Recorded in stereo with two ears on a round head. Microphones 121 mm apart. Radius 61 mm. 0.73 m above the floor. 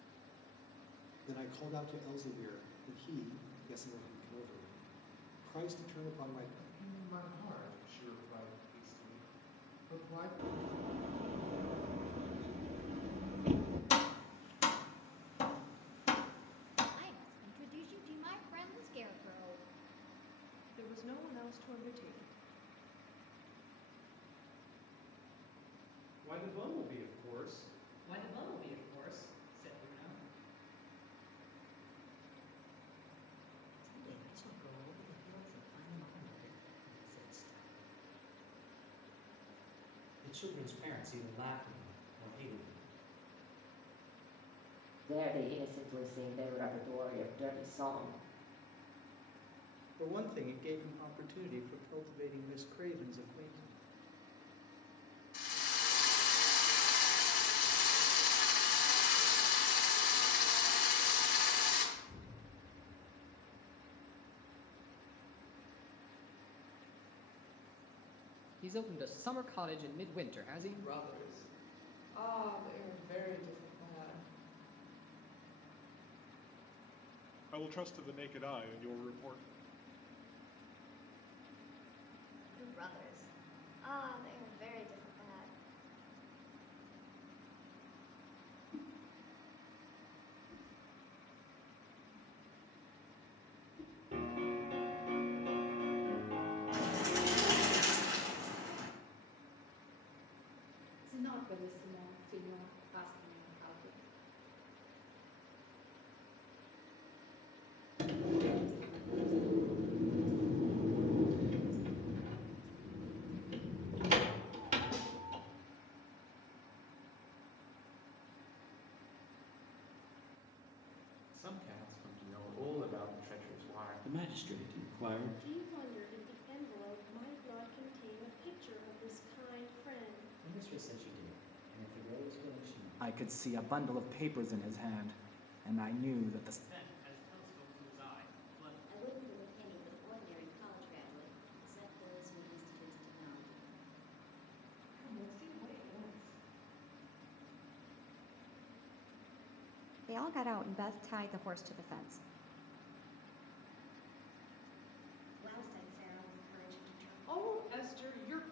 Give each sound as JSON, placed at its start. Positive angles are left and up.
{"t": 1.3, "sound": "a man speaking", "side_deg": 35, "distance_m": 2.0}
{"t": 6.6, "sound": "a man speaking", "side_deg": 80, "distance_m": 4.0}
{"t": 10.4, "sound": "a door slam", "side_deg": -50, "distance_m": 0.7}
{"t": 13.9, "sound": "tapping", "side_deg": 45, "distance_m": 1.2}
{"t": 17.0, "sound": "a woman speaking", "side_deg": -45, "distance_m": 0.7}
{"t": 20.8, "sound": "a woman speaking", "side_deg": 65, "distance_m": 1.5}
{"t": 26.2, "sound": "a man speaking", "side_deg": -25, "distance_m": 2.5}
{"t": 28.1, "sound": "a man speaking", "side_deg": 55, "distance_m": 4.5}
{"t": 33.8, "sound": "a man speaking", "side_deg": 75, "distance_m": 1.9}
{"t": 40.2, "sound": "a man speaking", "side_deg": -50, "distance_m": 3.5}
{"t": 45.1, "sound": "a woman speaking", "side_deg": -35, "distance_m": 1.5}
{"t": 50.0, "sound": "a man speaking", "side_deg": -60, "distance_m": 1.5}
{"t": 55.3, "sound": "a drill", "side_deg": 75, "distance_m": 4.5}
{"t": 62.0, "sound": "an explosion", "side_deg": -5, "distance_m": 2.0}
{"t": 68.6, "sound": "a man speaking", "side_deg": -15, "distance_m": 0.6}
{"t": 70.6, "sound": "a woman speaking", "side_deg": 55, "distance_m": 3.5}
{"t": 77.5, "sound": "a man speaking", "side_deg": 10, "distance_m": 0.9}
{"t": 82.6, "sound": "a woman speaking", "side_deg": -5, "distance_m": 2.0}
{"t": 88.7, "sound": "a whoosh", "side_deg": -5, "distance_m": 5.0}
{"t": 94.1, "sound": "a piano", "side_deg": -55, "distance_m": 2.5}
{"t": 96.7, "sound": "a bird", "side_deg": -25, "distance_m": 5.5}
{"t": 101.0, "sound": "a woman speaking", "side_deg": -60, "distance_m": 3.0}
{"t": 108.0, "sound": "a sliding door", "side_deg": -55, "distance_m": 1.8}
{"t": 114.9, "sound": "a snare drum", "side_deg": 5, "distance_m": 4.5}
{"t": 121.3, "sound": "a man speaking", "side_deg": -15, "distance_m": 2.5}
{"t": 124.0, "sound": "a man speaking", "side_deg": -45, "distance_m": 1.0}
{"t": 125.4, "sound": "a woman speaking", "side_deg": 35, "distance_m": 2.5}
{"t": 130.4, "sound": "a man speaking", "side_deg": -80, "distance_m": 3.5}
{"t": 133.0, "sound": "a man speaking", "side_deg": -20, "distance_m": 0.7}
{"t": 136.7, "sound": "a man speaking", "side_deg": -15, "distance_m": 5.5}
{"t": 138.9, "sound": "a woman speaking", "side_deg": 65, "distance_m": 2.5}
{"t": 144.9, "sound": "a woman speaking", "side_deg": -10, "distance_m": 5.0}
{"t": 150.1, "sound": "a woman speaking", "side_deg": -20, "distance_m": 0.5}
{"t": 155.4, "sound": "a woman speaking", "side_deg": -75, "distance_m": 3.5}
{"t": 157.3, "sound": "a woman speaking", "side_deg": 35, "distance_m": 3.0}